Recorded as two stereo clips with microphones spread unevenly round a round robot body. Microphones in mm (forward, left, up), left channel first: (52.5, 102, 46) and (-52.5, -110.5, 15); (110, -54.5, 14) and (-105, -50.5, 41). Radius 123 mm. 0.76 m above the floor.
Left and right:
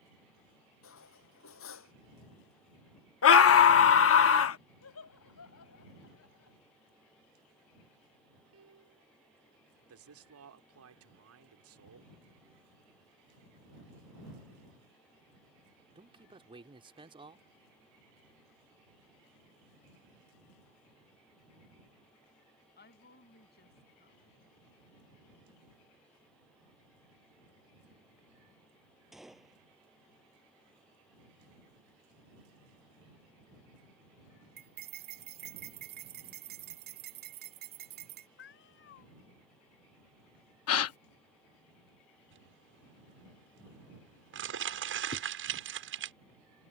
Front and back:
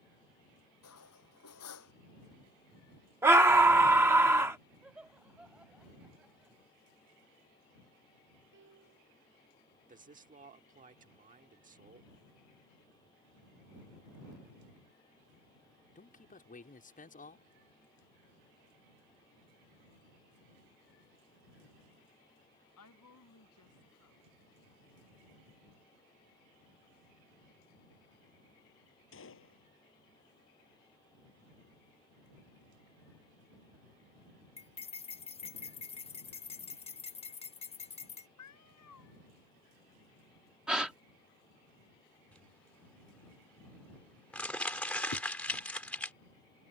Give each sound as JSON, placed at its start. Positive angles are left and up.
{"t": 0.8, "sound": "cutlery clinking", "azimuth_deg": 25}
{"t": 3.2, "sound": "a scream", "azimuth_deg": 95}
{"t": 4.8, "sound": "laughter", "azimuth_deg": 95}
{"t": 8.5, "sound": "a piano", "azimuth_deg": -150}
{"t": 9.9, "sound": "a man speaking", "azimuth_deg": -125}
{"t": 15.9, "sound": "a man speaking", "azimuth_deg": -50}
{"t": 22.8, "sound": "a woman speaking", "azimuth_deg": 15}
{"t": 29.1, "sound": "a gunshot", "azimuth_deg": -25}
{"t": 34.6, "sound": "cutlery clinking", "azimuth_deg": -65}
{"t": 38.4, "sound": "a cat meowing", "azimuth_deg": 25}
{"t": 40.7, "sound": "a gasp", "azimuth_deg": 90}
{"t": 42.3, "sound": "crumpling", "azimuth_deg": -85}
{"t": 45.1, "sound": "a thud", "azimuth_deg": 15}